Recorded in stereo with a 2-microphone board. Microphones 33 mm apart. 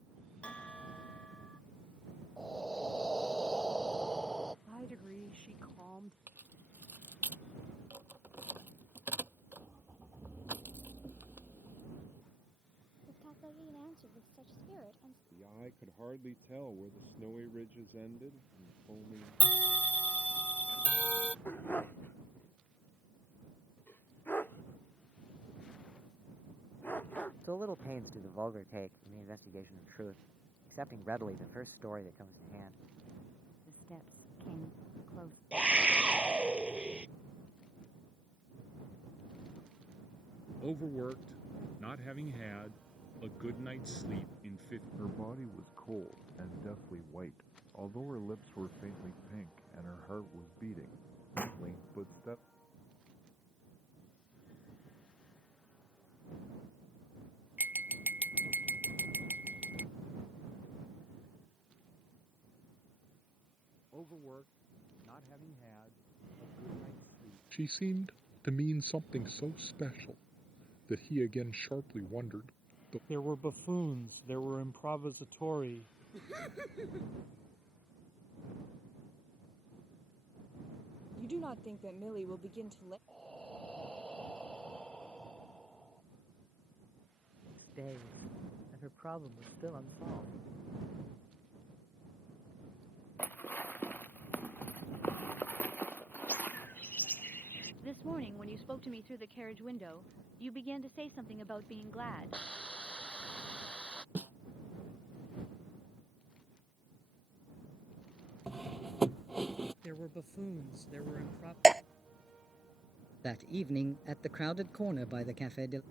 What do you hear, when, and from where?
0.4 s a bell: 35° left (ahead or behind)
2.4 s breathing: 25° left (ahead or behind)
4.7 s a woman speaking: 25° left (ahead or behind)
6.3 s keys jangling: 70° right (ahead or behind)
13.1 s a woman speaking: 25° left (ahead or behind)
15.3 s a man speaking: 50° right (ahead or behind)
19.4 s a bell: 50° left (ahead or behind)
21.4 s a dog barking: 80° left
27.4 s a man speaking: 60° right (ahead or behind)
33.7 s a woman speaking: 40° left (ahead or behind)
35.5 s a scream: 35° right (ahead or behind)
40.6 s a man speaking: 25° left (ahead or behind)
45.0 s a man speaking: 45° left (ahead or behind)
51.4 s knocking: 55° left (ahead or behind)
57.6 s tapping: 50° right (ahead or behind)
63.9 s a man speaking: 55° left (ahead or behind)
67.5 s a man speaking: 40° left (ahead or behind)
73.1 s a man speaking: 60° left (ahead or behind)
76.1 s laughter: centre (ahead or behind)
81.2 s a woman speaking: 20° left (ahead or behind)
83.1 s breathing: 35° left (ahead or behind)
87.6 s a man speaking: 50° right (ahead or behind)
93.2 s dishes clattering: 65° left (ahead or behind)
96.3 s a bird: 60° left (ahead or behind)
97.8 s a woman speaking: 40° left (ahead or behind)
102.3 s a hiss: 35° left (ahead or behind)
104.2 s a snare drum: 50° right (ahead or behind)
108.5 s cutlery clinking: 10° right (ahead or behind)
109.8 s a man speaking: 15° right (ahead or behind)
111.6 s dripping: 20° right (ahead or behind)
113.2 s a man speaking: 20° right (ahead or behind)